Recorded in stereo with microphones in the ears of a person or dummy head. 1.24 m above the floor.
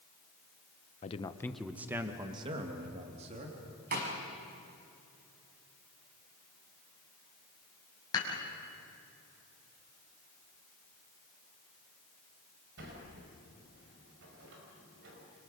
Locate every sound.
1.0 s a man speaking: 35° left (ahead or behind), 1.1 m; by 3.6 s 40° right (ahead or behind), 3.5 m
3.9 s a snare drum: 50° right (ahead or behind), 5.5 m
8.1 s dishes clattering: 20° left (ahead or behind), 6 m
12.8 s a sliding door: 60° right (ahead or behind), 6 m